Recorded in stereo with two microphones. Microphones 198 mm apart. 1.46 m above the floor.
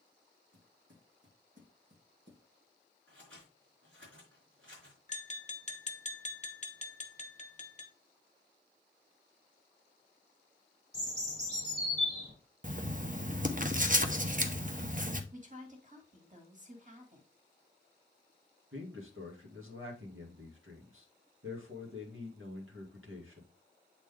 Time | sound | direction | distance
0.5 | footsteps | 70° right (ahead or behind) | 4.5 m
3.1 | scissors | 75° right (ahead or behind) | 4 m
5.1 | tapping | 35° left (ahead or behind) | 1.0 m
10.9 | a bird | 55° right (ahead or behind) | 3.5 m
12.6 | writing | 40° right (ahead or behind) | 0.8 m
15.3 | a woman speaking | 35° right (ahead or behind) | 2 m
18.7 | a man speaking | 80° right | 2 m